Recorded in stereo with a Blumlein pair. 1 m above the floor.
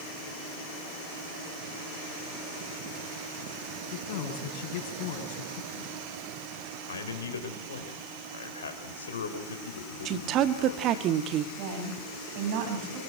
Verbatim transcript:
She knows that she gets bored. I'm in need of employment. I have considerable difficulty. She tugged the packing key. And not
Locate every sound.
3.9 s a man speaking: 50° left, 7.5 m
6.9 s a man speaking: 65° left, 3.5 m
10.1 s a woman speaking: 35° right, 1.4 m
11.6 s a woman speaking: 45° right, 8.5 m